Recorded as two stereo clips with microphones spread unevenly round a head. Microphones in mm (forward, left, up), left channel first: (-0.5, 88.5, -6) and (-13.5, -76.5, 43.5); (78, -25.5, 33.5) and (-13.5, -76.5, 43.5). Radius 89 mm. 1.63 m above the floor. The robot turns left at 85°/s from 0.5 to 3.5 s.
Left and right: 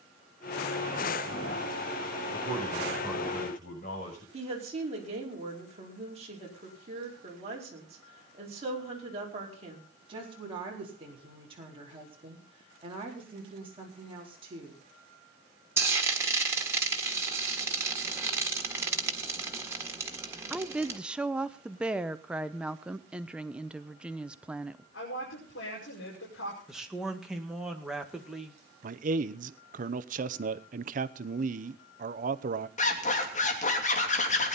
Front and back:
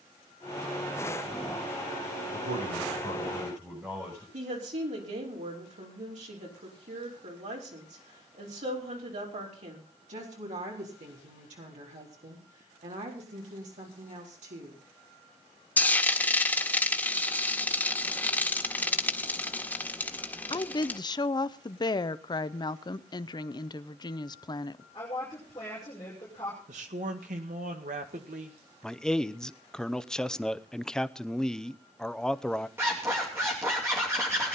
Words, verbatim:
According to the Department to acknowledge that he had seen the game warden from whom she had procured her license, and so hunted up our camp. Just what I was thinking, returned her husband, and I was thinking something else too. I bid to show off the bear, cried Malcolm, entering into Virginia's planet. I want to plant and knit the coffee. The storm came on rapidly. My aides, Colonel Chestnut and Captain Lee, are authorized.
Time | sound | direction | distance
2.3 | a man speaking | 125° right | 7 m
4.3 | a woman speaking | 150° right | 5 m
10.1 | a woman speaking | 155° right | 4 m
15.8 | frying | 45° right | 1.6 m
20.5 | a woman speaking | 20° right | 0.7 m
24.9 | a woman speaking | 95° left | 5 m
26.7 | a man speaking | straight behind | 1.8 m
28.8 | a man speaking | 55° right | 0.7 m
32.8 | a zipper | 135° left | 3 m